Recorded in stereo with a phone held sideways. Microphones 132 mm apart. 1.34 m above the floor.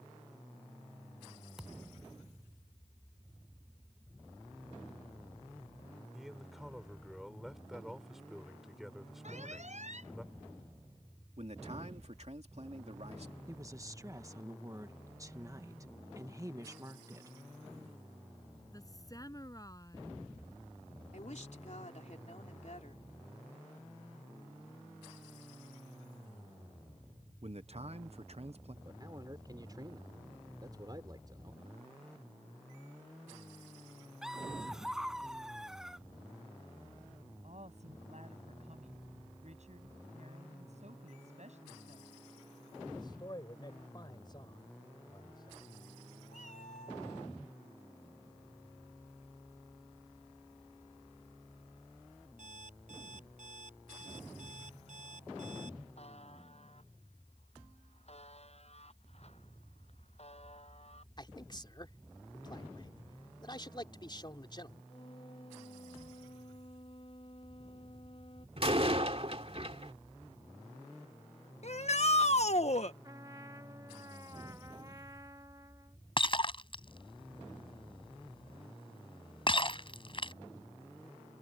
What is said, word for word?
He and the Conover girl left that office building together this morning. When the time for transplanting the rice... There was a stress on the word tonight, and Hamish marked it. The samurai. I wish to God I had known him better. When the time for transplant... But how on earth can you train them? That's what I'd like to know. All seem glad of her coming. Richard, Mary, and Sophie especially so. The story would make a fine song. I think, sir, replied Wang, that I should like to be shown the gentleman. No!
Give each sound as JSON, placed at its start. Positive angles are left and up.
{"t": 1.6, "sound": "a thud", "side_deg": -5}
{"t": 6.1, "sound": "a man speaking", "side_deg": -5}
{"t": 9.2, "sound": "an alarm", "side_deg": -65}
{"t": 11.4, "sound": "a man speaking", "side_deg": -55}
{"t": 13.5, "sound": "a woman speaking", "side_deg": -25}
{"t": 18.7, "sound": "a woman speaking", "side_deg": 30}
{"t": 21.1, "sound": "a woman speaking", "side_deg": 65}
{"t": 27.4, "sound": "a man speaking", "side_deg": -55}
{"t": 28.9, "sound": "a man speaking", "side_deg": -30}
{"t": 34.2, "sound": "laughter", "side_deg": -5}
{"t": 37.4, "sound": "a woman speaking", "side_deg": -60}
{"t": 43.0, "sound": "a man speaking", "side_deg": 35}
{"t": 46.3, "sound": "a cat meowing", "side_deg": 75}
{"t": 52.4, "sound": "an alarm clock", "side_deg": -75}
{"t": 56.0, "sound": "a buzzer", "side_deg": 55}
{"t": 61.2, "sound": "a man speaking", "side_deg": 35}
{"t": 64.9, "sound": "a flute", "side_deg": 45}
{"t": 68.6, "sound": "a door slam", "side_deg": -50}
{"t": 71.6, "sound": "a shout", "side_deg": 55}
{"t": 73.0, "sound": "a trumpet", "side_deg": -25}
{"t": 76.2, "sound": "breaking glass", "side_deg": 45}